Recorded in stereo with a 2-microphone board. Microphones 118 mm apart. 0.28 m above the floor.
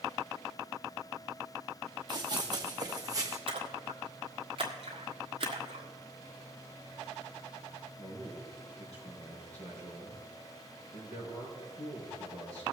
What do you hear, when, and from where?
2.1 s running footsteps: 40° right (ahead or behind), 1.8 m; by 3.4 s 30° right (ahead or behind), 1.3 m
3.5 s a splash: 50° right (ahead or behind), 1.5 m
8.0 s a man speaking: 70° left (ahead or behind), 4.5 m